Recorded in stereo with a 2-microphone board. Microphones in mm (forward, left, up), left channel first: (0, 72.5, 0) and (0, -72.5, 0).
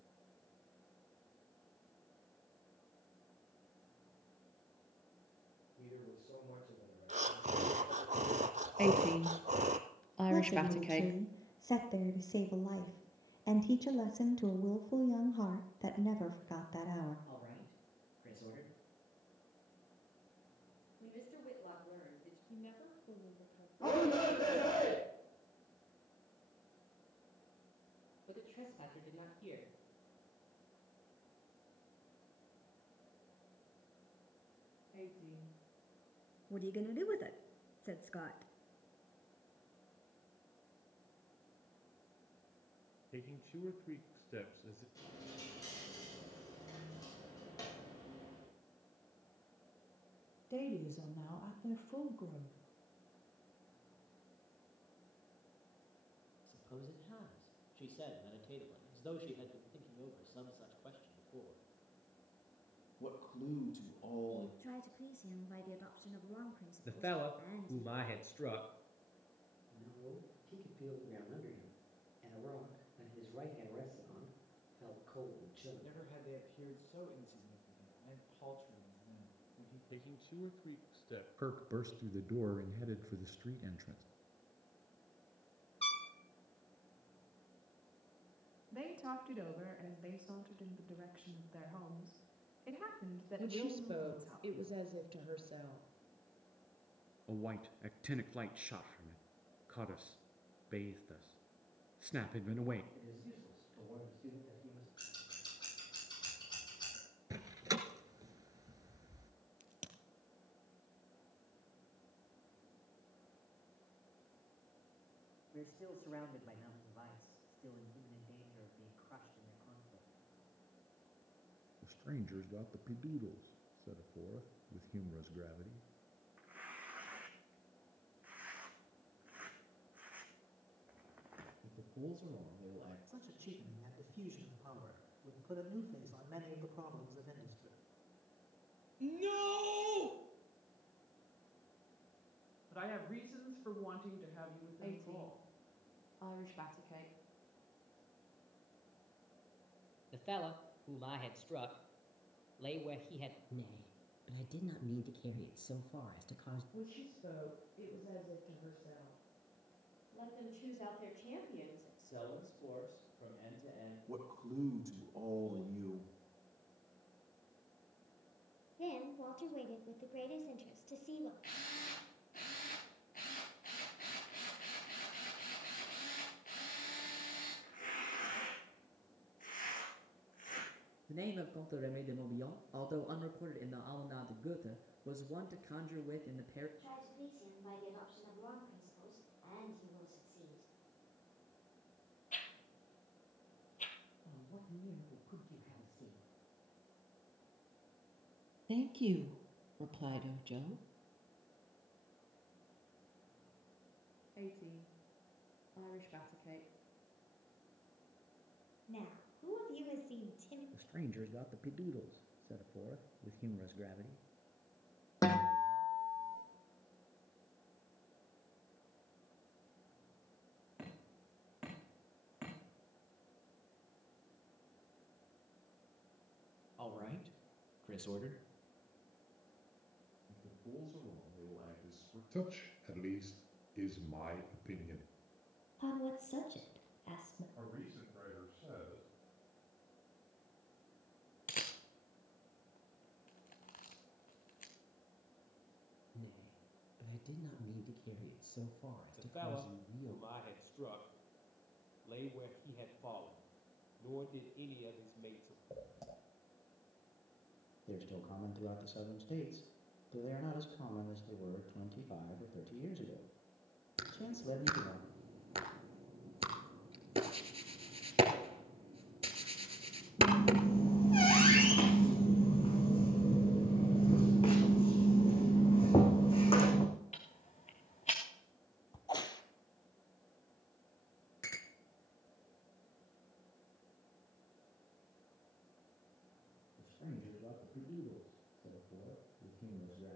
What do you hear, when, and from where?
5.8 s a man speaking: 70° left (ahead or behind), 9.5 m
7.1 s breathing: 55° right (ahead or behind), 0.9 m
8.8 s a woman speaking: 5° left (ahead or behind), 1.6 m
10.3 s a woman speaking: 25° left (ahead or behind), 1.9 m
17.2 s a man speaking: 80° left, 7.5 m
21.0 s a woman speaking: 70° left (ahead or behind), 7 m
22.5 s a woman speaking: 60° left (ahead or behind), 3.5 m
23.8 s a shout: 30° left (ahead or behind), 6.5 m
28.3 s a man speaking: 45° left (ahead or behind), 7.5 m
34.9 s a woman speaking: 70° left (ahead or behind), 6 m
36.5 s a woman speaking: 15° left (ahead or behind), 1.2 m
43.1 s a man speaking: 15° left (ahead or behind), 1.5 m
45.0 s a dropped coin: 25° left (ahead or behind), 9.5 m
50.5 s a woman speaking: 15° left (ahead or behind), 3.5 m
56.5 s a man speaking: 10° left (ahead or behind), 4 m
63.0 s a man speaking: 65° left (ahead or behind), 4 m
64.6 s a woman speaking: 20° left (ahead or behind), 1.4 m
66.8 s a man speaking: 15° left (ahead or behind), 1.7 m
69.7 s a man speaking: centre (ahead or behind), 10 m
75.8 s a man speaking: 50° left (ahead or behind), 4 m
79.9 s a man speaking: 35° left (ahead or behind), 1.2 m
81.4 s a man speaking: 25° right (ahead or behind), 1.2 m
85.8 s a trumpet: 45° left (ahead or behind), 0.7 m
88.7 s a woman speaking: 10° right (ahead or behind), 5.5 m
93.4 s a woman speaking: 40° right (ahead or behind), 1.8 m
97.3 s a man speaking: 10° right (ahead or behind), 1.2 m
102.9 s a man speaking: 10° right (ahead or behind), 8 m
105.0 s scissors: 30° left (ahead or behind), 9 m
107.3 s a door slam: 25° right (ahead or behind), 1.4 m
109.6 s a crack: 60° right (ahead or behind), 1.2 m
115.5 s a man speaking: 15° left (ahead or behind), 6 m
121.8 s a man speaking: 20° right (ahead or behind), 1.3 m
126.4 s tearing paper: 10° right (ahead or behind), 2 m
131.6 s a man speaking: 45° right (ahead or behind), 2.5 m
133.1 s a man speaking: 15° right (ahead or behind), 5 m
139.0 s a shout: 60° right (ahead or behind), 2 m
142.7 s a woman speaking: 10° left (ahead or behind), 5.5 m
144.8 s a woman speaking: 30° left (ahead or behind), 5 m
150.1 s a man speaking: 5° left (ahead or behind), 2 m
153.5 s a woman speaking: 35° left (ahead or behind), 1.4 m
156.7 s a woman speaking: 75° left (ahead or behind), 4.5 m
160.1 s a woman speaking: 55° left (ahead or behind), 7 m
162.0 s a man speaking: 60° left (ahead or behind), 6.5 m
164.1 s a man speaking: 20° right (ahead or behind), 5 m
168.8 s a woman speaking: 55° left (ahead or behind), 3 m
171.4 s a drill: 70° left (ahead or behind), 9.5 m
177.6 s tearing paper: 65° left (ahead or behind), 5.5 m
181.1 s a man speaking: 20° right (ahead or behind), 1.5 m
186.8 s a woman speaking: 30° left (ahead or behind), 10 m
192.3 s a whoosh: 65° left (ahead or behind), 1.5 m
194.2 s a man speaking: 55° left (ahead or behind), 4 m
198.7 s a woman speaking: 40° right (ahead or behind), 1.7 m
204.4 s a woman speaking: 20° left (ahead or behind), 1.9 m
208.9 s a woman speaking: 45° left (ahead or behind), 3 m
210.7 s a man speaking: 15° right (ahead or behind), 1.3 m
215.2 s a guitar: 25° left (ahead or behind), 2.5 m
220.8 s hammering: 5° right (ahead or behind), 8 m
226.8 s a man speaking: 5° left (ahead or behind), 3 m
230.3 s a man speaking: centre (ahead or behind), 4.5 m
232.3 s a man speaking: 5° left (ahead or behind), 2 m
235.8 s a woman speaking: 55° left (ahead or behind), 2.5 m
237.6 s a man speaking: 15° right (ahead or behind), 8.5 m
241.5 s a camera shutter: 70° left (ahead or behind), 1.3 m
246.1 s a woman speaking: 35° left (ahead or behind), 1.9 m
249.2 s a man speaking: 20° left (ahead or behind), 3 m
255.7 s footsteps: centre (ahead or behind), 5 m
257.9 s a man speaking: 45° left (ahead or behind), 4 m
264.0 s a clap: 45° right (ahead or behind), 1.7 m
270.2 s a squeak: 40° left (ahead or behind), 3 m
277.1 s ticking: 50° left (ahead or behind), 2 m
278.9 s a crack: 30° left (ahead or behind), 0.8 m
281.4 s a clink: 20° left (ahead or behind), 0.8 m
286.8 s a man speaking: 40° left (ahead or behind), 6 m